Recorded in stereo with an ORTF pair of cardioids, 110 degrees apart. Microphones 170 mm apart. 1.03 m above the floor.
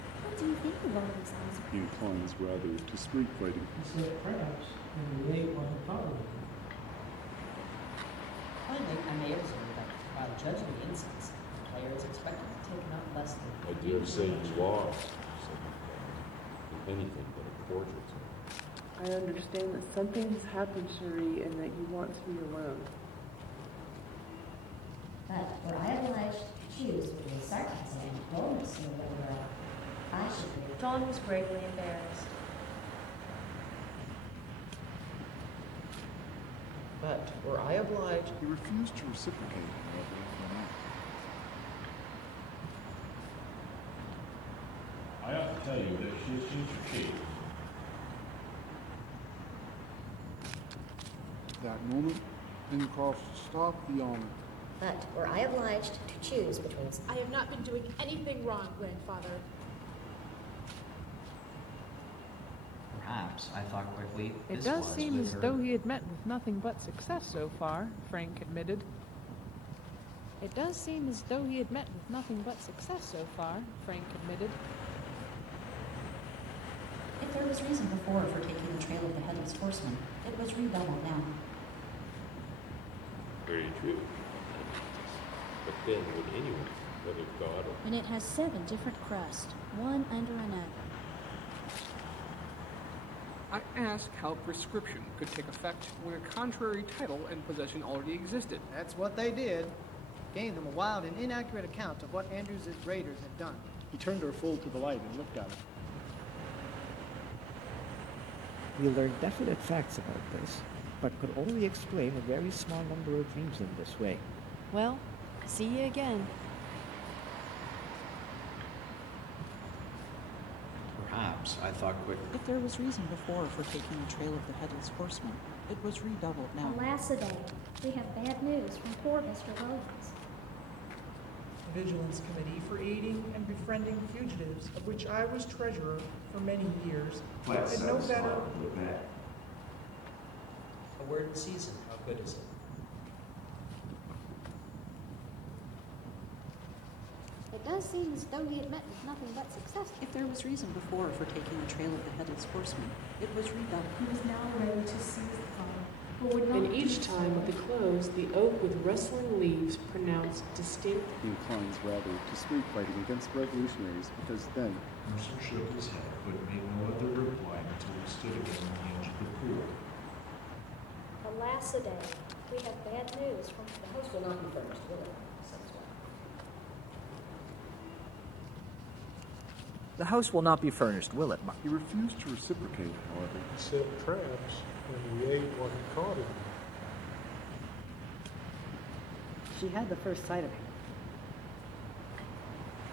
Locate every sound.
0.2 s a woman speaking: 60° left, 2.5 m
1.7 s a man speaking: 50° right, 1.7 m
3.8 s a man speaking: 30° right, 8.5 m
8.7 s a man speaking: 35° left, 8 m
13.6 s a man speaking: 35° left, 4 m
19.0 s a woman speaking: 10° right, 3 m
25.3 s a woman speaking: 60° left, 6.5 m
30.8 s a woman speaking: 5° right, 7.5 m
37.0 s a woman speaking: 45° right, 5 m
38.4 s a man speaking: 65° left, 1.9 m
45.2 s a man speaking: 10° left, 7.5 m
51.5 s a man speaking: 40° right, 1.5 m
54.8 s a woman speaking: 50° right, 3.5 m
57.1 s a woman speaking: 25° right, 3.5 m
62.9 s a man speaking: 5° left, 7 m
64.5 s a woman speaking: 10° left, 0.9 m
70.4 s a woman speaking: 35° left, 0.7 m
77.2 s a woman speaking: 45° right, 7.5 m
83.5 s a man speaking: 45° left, 3.5 m
87.8 s a woman speaking: 25° right, 1.6 m
93.5 s a man speaking: 10° right, 1.5 m
98.7 s a man speaking: straight ahead, 1.6 m
103.9 s a man speaking: straight ahead, 1.6 m
108.8 s a man speaking: 35° right, 0.9 m
114.7 s a woman speaking: 40° right, 0.6 m
121.0 s a man speaking: 50° right, 3 m
122.3 s a woman speaking: 35° left, 1.4 m
126.6 s a woman speaking: 60° right, 2.5 m
131.7 s a woman speaking: 50° right, 4.5 m
137.5 s a man speaking: 65° left, 8 m
141.0 s a man speaking: 40° left, 6.5 m
147.5 s a woman speaking: 25° right, 3.5 m
150.0 s a woman speaking: 50° left, 2.5 m
154.0 s a woman speaking: 70° left, 8 m
156.5 s a woman speaking: 60° right, 4.5 m
161.2 s a man speaking: 20° left, 2 m
165.1 s a man speaking: 60° left, 8.5 m
171.2 s a woman speaking: 35° left, 4 m
173.8 s a man speaking: 35° left, 5 m
180.0 s a man speaking: 15° right, 0.6 m
181.6 s a man speaking: 10° right, 1.6 m
183.5 s a man speaking: 20° left, 3.5 m
189.5 s a man speaking: 5° right, 2 m